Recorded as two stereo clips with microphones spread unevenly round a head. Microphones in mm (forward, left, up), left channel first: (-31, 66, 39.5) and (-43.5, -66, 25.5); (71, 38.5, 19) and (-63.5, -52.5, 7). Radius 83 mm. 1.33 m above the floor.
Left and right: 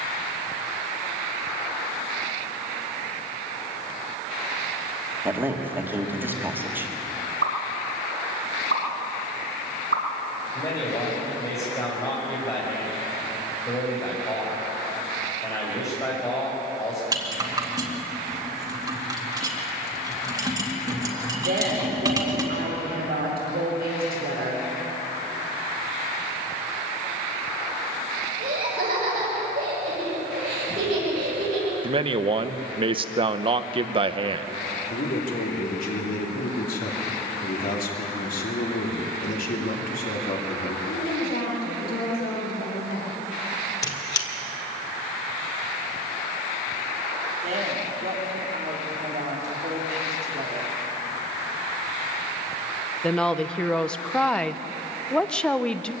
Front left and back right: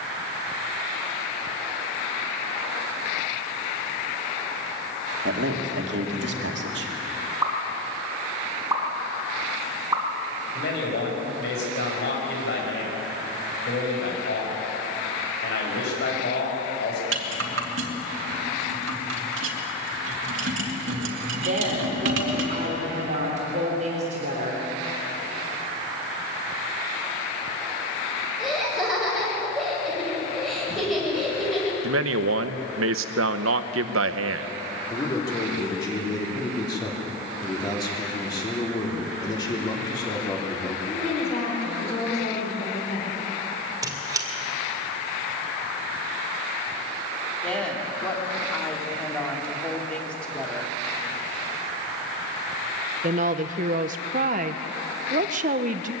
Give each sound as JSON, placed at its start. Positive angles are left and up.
{"t": 5.2, "sound": "a man speaking", "azimuth_deg": -170, "distance_m": 2.0}
{"t": 7.4, "sound": "a pop", "azimuth_deg": -75, "distance_m": 3.5}
{"t": 10.6, "sound": "a man speaking", "azimuth_deg": 15, "distance_m": 6.0}
{"t": 17.1, "sound": "a rattle", "azimuth_deg": -160, "distance_m": 2.0}
{"t": 21.4, "sound": "a woman speaking", "azimuth_deg": -100, "distance_m": 4.0}
{"t": 28.4, "sound": "laughter", "azimuth_deg": -55, "distance_m": 7.5}
{"t": 31.8, "sound": "a man speaking", "azimuth_deg": -150, "distance_m": 0.9}
{"t": 34.9, "sound": "a man speaking", "azimuth_deg": 100, "distance_m": 3.0}
{"t": 40.9, "sound": "a woman speaking", "azimuth_deg": 85, "distance_m": 5.0}
{"t": 43.8, "sound": "a squeak", "azimuth_deg": 145, "distance_m": 2.0}
{"t": 47.4, "sound": "a woman speaking", "azimuth_deg": -50, "distance_m": 3.0}
{"t": 53.0, "sound": "a woman speaking", "azimuth_deg": 170, "distance_m": 0.8}